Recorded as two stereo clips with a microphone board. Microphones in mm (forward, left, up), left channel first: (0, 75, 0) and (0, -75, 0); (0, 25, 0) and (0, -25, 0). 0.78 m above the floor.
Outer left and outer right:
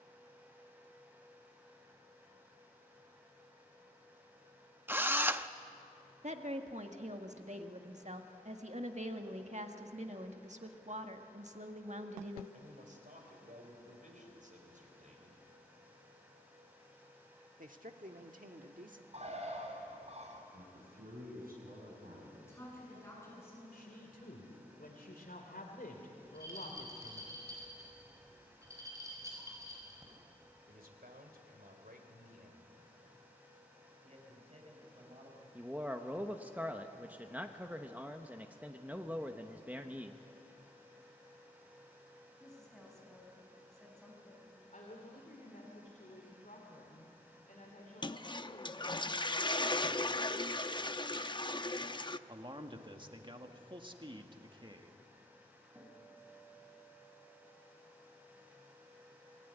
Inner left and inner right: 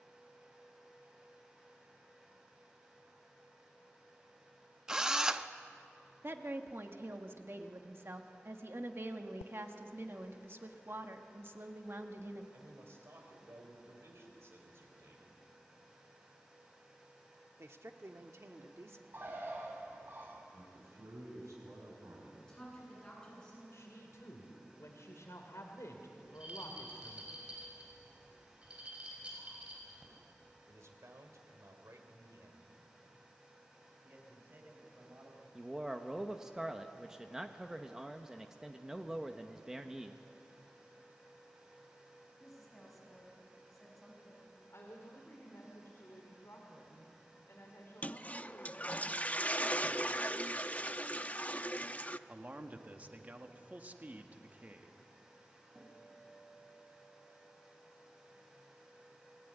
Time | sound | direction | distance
4.9 | a drill | 15° right (ahead or behind) | 0.8 m
6.2 | a woman speaking | 50° right (ahead or behind) | 1.6 m
12.5 | a man speaking | 60° right (ahead or behind) | 4.5 m
17.6 | a man speaking | 65° right (ahead or behind) | 1.5 m
19.1 | a bird | 45° right (ahead or behind) | 3.5 m
20.5 | a man speaking | 80° right | 7 m
22.4 | a woman speaking | 15° left (ahead or behind) | 9.5 m
23.7 | a man speaking | 80° left | 2.5 m
26.2 | a rattle | 20° right (ahead or behind) | 5.5 m
30.7 | a man speaking | 80° right | 3 m
34.0 | a man speaking | 45° right (ahead or behind) | 5.5 m
35.5 | a man speaking | 10° right (ahead or behind) | 1.0 m
42.4 | a woman speaking | centre (ahead or behind) | 5 m
44.7 | a woman speaking | 55° left (ahead or behind) | 3 m
48.0 | a toilet flushing | 30° left (ahead or behind) | 0.5 m
52.3 | a man speaking | 35° right (ahead or behind) | 1.5 m
55.8 | a guitar | 20° right (ahead or behind) | 5 m